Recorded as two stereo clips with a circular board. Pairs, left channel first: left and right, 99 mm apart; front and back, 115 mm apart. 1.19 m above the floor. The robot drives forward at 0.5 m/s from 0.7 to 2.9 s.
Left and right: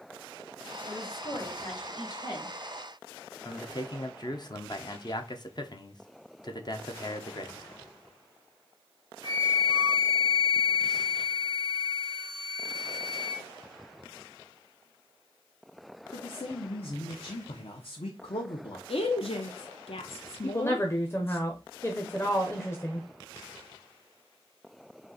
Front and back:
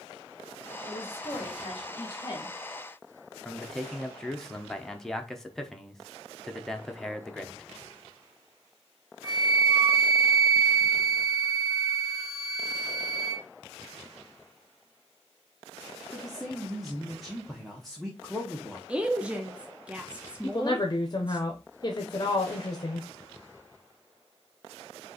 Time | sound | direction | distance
0.8 | a woman speaking | 35° left | 2.5 m
3.5 | a man speaking | 85° left | 0.7 m
9.2 | a flute | 125° right | 1.9 m
16.1 | a man speaking | 90° left | 0.9 m
18.9 | a woman speaking | 100° left | 0.5 m
20.4 | a woman speaking | 35° left | 0.7 m